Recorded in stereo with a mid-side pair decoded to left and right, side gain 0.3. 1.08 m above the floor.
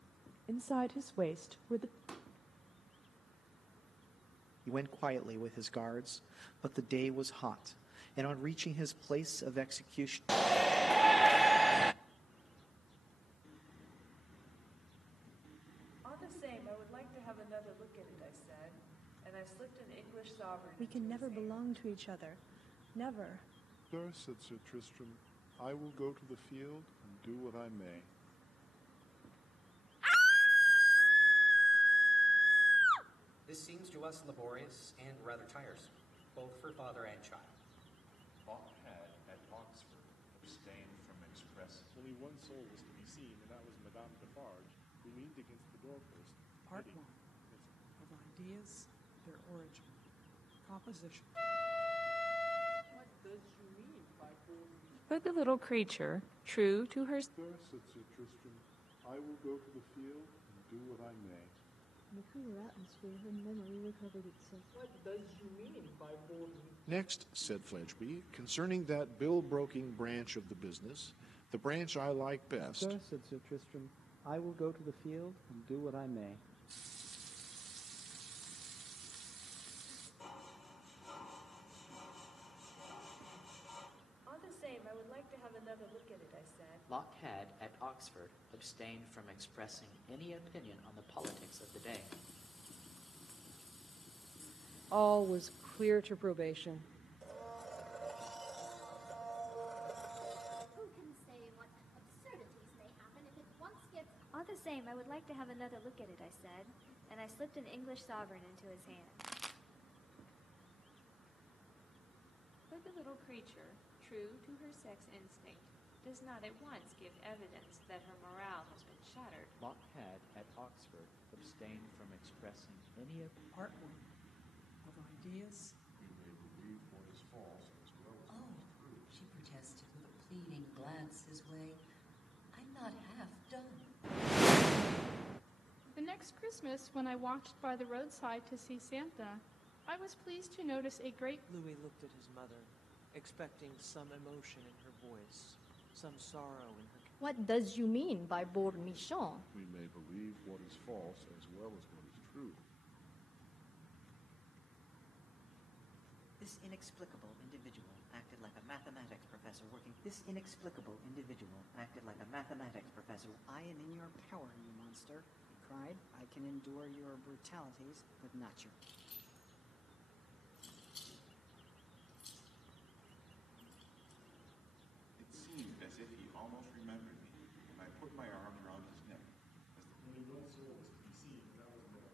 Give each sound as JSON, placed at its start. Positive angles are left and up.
{"t": 0.5, "sound": "a woman speaking", "azimuth_deg": -10, "distance_m": 0.5}
{"t": 2.1, "sound": "a pop", "azimuth_deg": -35, "distance_m": 1.4}
{"t": 4.7, "sound": "a man speaking", "azimuth_deg": -40, "distance_m": 0.8}
{"t": 10.3, "sound": "a shout", "azimuth_deg": -20, "distance_m": 0.5}
{"t": 16.0, "sound": "a woman speaking", "azimuth_deg": -55, "distance_m": 5.5}
{"t": 20.8, "sound": "a woman speaking", "azimuth_deg": -65, "distance_m": 0.7}
{"t": 23.9, "sound": "a man speaking", "azimuth_deg": 5, "distance_m": 0.6}
{"t": 30.0, "sound": "a scream", "azimuth_deg": 10, "distance_m": 0.5}
{"t": 33.5, "sound": "a man speaking", "azimuth_deg": -20, "distance_m": 4.0}
{"t": 38.4, "sound": "a man speaking", "azimuth_deg": 60, "distance_m": 6.0}
{"t": 42.0, "sound": "a man speaking", "azimuth_deg": 40, "distance_m": 1.7}
{"t": 46.7, "sound": "a man speaking", "azimuth_deg": -20, "distance_m": 1.3}
{"t": 51.4, "sound": "a flute", "azimuth_deg": 30, "distance_m": 1.7}
{"t": 52.9, "sound": "a woman speaking", "azimuth_deg": -45, "distance_m": 3.5}
{"t": 55.1, "sound": "a woman speaking", "azimuth_deg": -10, "distance_m": 0.5}
{"t": 57.4, "sound": "a man speaking", "azimuth_deg": 20, "distance_m": 2.5}
{"t": 62.1, "sound": "a woman speaking", "azimuth_deg": 5, "distance_m": 0.9}
{"t": 64.7, "sound": "a woman speaking", "azimuth_deg": 40, "distance_m": 4.5}
{"t": 66.9, "sound": "a man speaking", "azimuth_deg": -40, "distance_m": 0.7}
{"t": 72.8, "sound": "a man speaking", "azimuth_deg": -45, "distance_m": 0.6}
{"t": 76.7, "sound": "frying", "azimuth_deg": -65, "distance_m": 2.5}
{"t": 80.2, "sound": "dishes clattering", "azimuth_deg": 60, "distance_m": 5.0}
{"t": 84.3, "sound": "a woman speaking", "azimuth_deg": -40, "distance_m": 5.0}
{"t": 86.9, "sound": "a man speaking", "azimuth_deg": 45, "distance_m": 2.5}
{"t": 91.2, "sound": "a running tap", "azimuth_deg": 55, "distance_m": 1.5}
{"t": 94.9, "sound": "a woman speaking", "azimuth_deg": -55, "distance_m": 0.6}
{"t": 97.2, "sound": "a blender", "azimuth_deg": -35, "distance_m": 3.5}
{"t": 100.8, "sound": "a woman speaking", "azimuth_deg": -50, "distance_m": 3.0}
{"t": 104.3, "sound": "a woman speaking", "azimuth_deg": 10, "distance_m": 2.0}
{"t": 109.2, "sound": "a pop", "azimuth_deg": -30, "distance_m": 1.1}
{"t": 112.7, "sound": "a woman speaking", "azimuth_deg": 35, "distance_m": 3.0}
{"t": 119.6, "sound": "a man speaking", "azimuth_deg": 35, "distance_m": 0.9}
{"t": 123.5, "sound": "a man speaking", "azimuth_deg": 65, "distance_m": 2.0}
{"t": 126.0, "sound": "a man speaking", "azimuth_deg": -50, "distance_m": 6.0}
{"t": 128.3, "sound": "a woman speaking", "azimuth_deg": 40, "distance_m": 4.5}
{"t": 134.0, "sound": "a whoosh", "azimuth_deg": -20, "distance_m": 0.5}
{"t": 136.0, "sound": "a woman speaking", "azimuth_deg": 0, "distance_m": 1.7}
{"t": 141.5, "sound": "a woman speaking", "azimuth_deg": -55, "distance_m": 1.2}
{"t": 147.2, "sound": "a woman speaking", "azimuth_deg": 30, "distance_m": 0.9}
{"t": 149.5, "sound": "a man speaking", "azimuth_deg": -10, "distance_m": 1.4}
{"t": 156.4, "sound": "a man speaking", "azimuth_deg": 30, "distance_m": 2.5}
{"t": 160.0, "sound": "a man speaking", "azimuth_deg": 10, "distance_m": 2.0}
{"t": 163.5, "sound": "a man speaking", "azimuth_deg": 35, "distance_m": 1.4}
{"t": 168.8, "sound": "keys jangling", "azimuth_deg": 65, "distance_m": 8.5}
{"t": 175.2, "sound": "a man speaking", "azimuth_deg": -70, "distance_m": 7.5}
{"t": 180.0, "sound": "a man speaking", "azimuth_deg": 70, "distance_m": 9.5}